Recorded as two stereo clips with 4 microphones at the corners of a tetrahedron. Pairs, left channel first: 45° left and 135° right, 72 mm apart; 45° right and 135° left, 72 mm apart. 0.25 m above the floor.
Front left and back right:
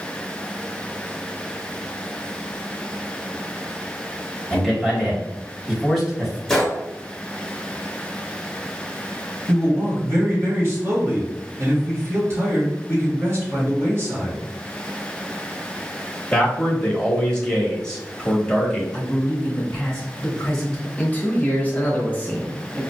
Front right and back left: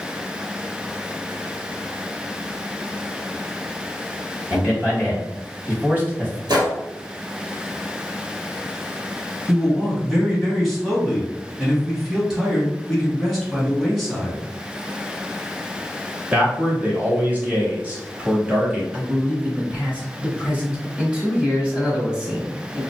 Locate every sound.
4.5 s a man speaking: 130° left, 1.4 m
6.5 s a gunshot: 130° left, 1.0 m
9.5 s a man speaking: 135° right, 1.6 m
16.3 s a man speaking: 105° left, 1.0 m
18.9 s a man speaking: 100° left, 0.9 m
21.0 s a man speaking: 75° left, 1.1 m